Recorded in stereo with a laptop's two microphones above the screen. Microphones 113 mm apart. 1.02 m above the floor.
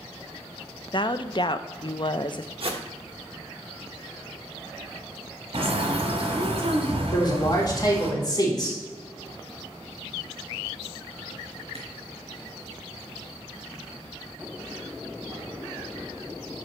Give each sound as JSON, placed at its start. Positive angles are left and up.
{"t": 0.9, "sound": "a woman speaking", "side_deg": 45, "distance_m": 0.6}
{"t": 2.6, "sound": "a whoosh", "side_deg": -55, "distance_m": 1.2}
{"t": 5.5, "sound": "a bird", "side_deg": -55, "distance_m": 1.7}
{"t": 7.1, "sound": "a man speaking", "side_deg": 40, "distance_m": 3.0}
{"t": 11.7, "sound": "a camera shutter", "side_deg": -60, "distance_m": 3.0}